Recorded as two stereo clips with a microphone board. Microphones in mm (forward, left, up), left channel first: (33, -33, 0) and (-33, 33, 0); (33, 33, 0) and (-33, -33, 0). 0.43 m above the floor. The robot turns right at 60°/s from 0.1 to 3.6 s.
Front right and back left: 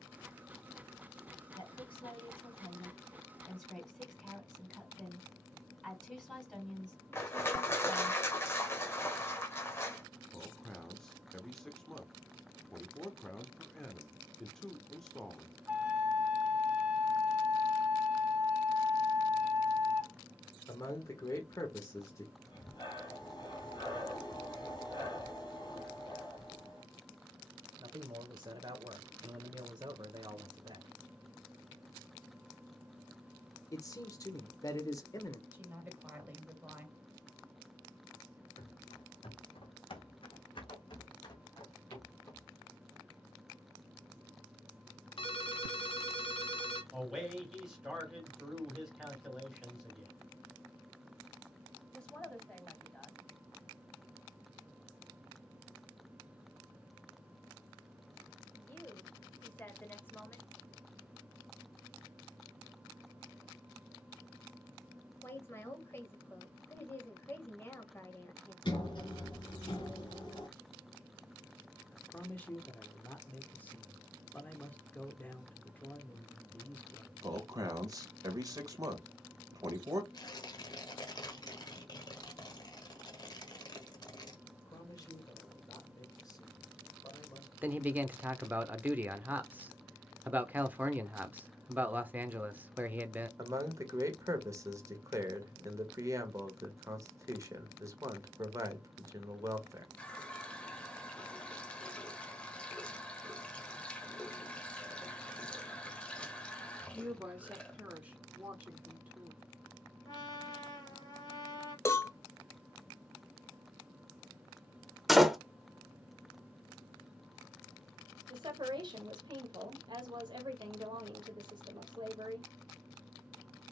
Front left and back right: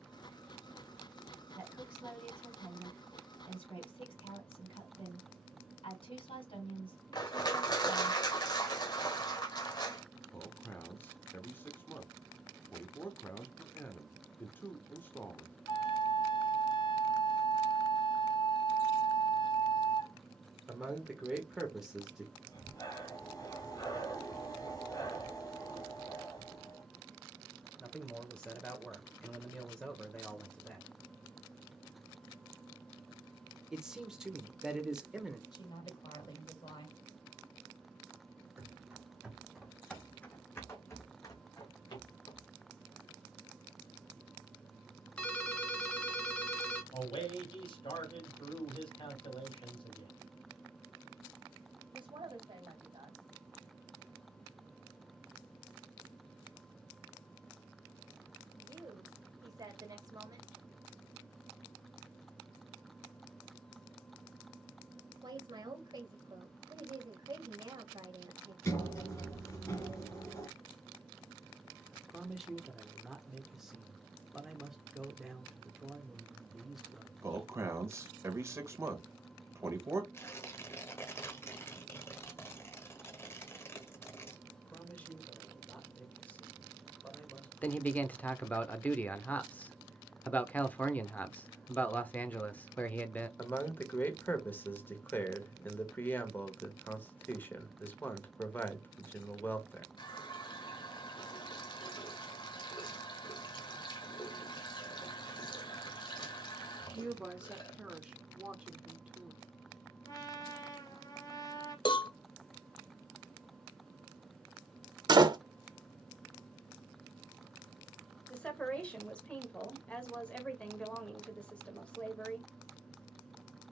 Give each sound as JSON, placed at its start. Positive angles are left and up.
{"t": 1.6, "sound": "a woman speaking", "azimuth_deg": -80, "distance_m": 3.5}
{"t": 7.1, "sound": "crushing", "azimuth_deg": 15, "distance_m": 1.4}
{"t": 10.3, "sound": "a man speaking", "azimuth_deg": 30, "distance_m": 0.8}
{"t": 15.7, "sound": "a flute", "azimuth_deg": 70, "distance_m": 2.5}
{"t": 20.7, "sound": "a man speaking", "azimuth_deg": -50, "distance_m": 1.4}
{"t": 22.5, "sound": "breathing", "azimuth_deg": -5, "distance_m": 3.5}
{"t": 27.8, "sound": "a man speaking", "azimuth_deg": 125, "distance_m": 1.1}
{"t": 33.7, "sound": "a man speaking", "azimuth_deg": -55, "distance_m": 1.1}
{"t": 35.5, "sound": "a woman speaking", "azimuth_deg": 70, "distance_m": 2.5}
{"t": 38.6, "sound": "running footsteps", "azimuth_deg": -70, "distance_m": 1.6}
{"t": 45.2, "sound": "a ringtone", "azimuth_deg": -30, "distance_m": 1.6}
{"t": 46.9, "sound": "a man speaking", "azimuth_deg": 50, "distance_m": 3.5}
{"t": 51.9, "sound": "a woman speaking", "azimuth_deg": -125, "distance_m": 2.5}
{"t": 58.6, "sound": "a woman speaking", "azimuth_deg": -105, "distance_m": 2.0}
{"t": 65.2, "sound": "a woman speaking", "azimuth_deg": -105, "distance_m": 1.8}
{"t": 68.7, "sound": "a sliding door", "azimuth_deg": -15, "distance_m": 3.0}
{"t": 71.9, "sound": "a man speaking", "azimuth_deg": -55, "distance_m": 0.8}
{"t": 77.2, "sound": "a man speaking", "azimuth_deg": 175, "distance_m": 1.7}
{"t": 80.1, "sound": "tearing paper", "azimuth_deg": -15, "distance_m": 1.2}
{"t": 84.5, "sound": "a man speaking", "azimuth_deg": -25, "distance_m": 1.8}
{"t": 87.6, "sound": "a man speaking", "azimuth_deg": 95, "distance_m": 0.8}
{"t": 93.4, "sound": "a man speaking", "azimuth_deg": 105, "distance_m": 1.5}
{"t": 100.0, "sound": "a running tap", "azimuth_deg": 30, "distance_m": 1.2}
{"t": 106.9, "sound": "a woman speaking", "azimuth_deg": 170, "distance_m": 1.1}
{"t": 110.0, "sound": "a trumpet", "azimuth_deg": -5, "distance_m": 3.5}
{"t": 111.8, "sound": "a cowbell", "azimuth_deg": 15, "distance_m": 0.6}
{"t": 115.1, "sound": "a door slam", "azimuth_deg": -135, "distance_m": 0.7}
{"t": 118.3, "sound": "a woman speaking", "azimuth_deg": 120, "distance_m": 1.3}